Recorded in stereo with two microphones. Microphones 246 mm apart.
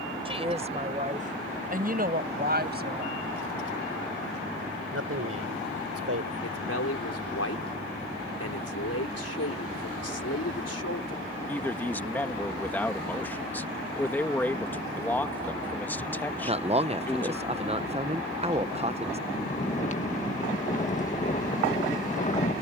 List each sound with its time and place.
0.2 s a woman speaking: 20° right (ahead or behind); by 3.3 s 45° right (ahead or behind)
4.9 s a man speaking: 65° right (ahead or behind)
6.4 s a man speaking: 75° left (ahead or behind)
11.5 s a man speaking: 5° left (ahead or behind)
16.4 s a man speaking: 25° right (ahead or behind)
19.3 s snoring: 30° left (ahead or behind)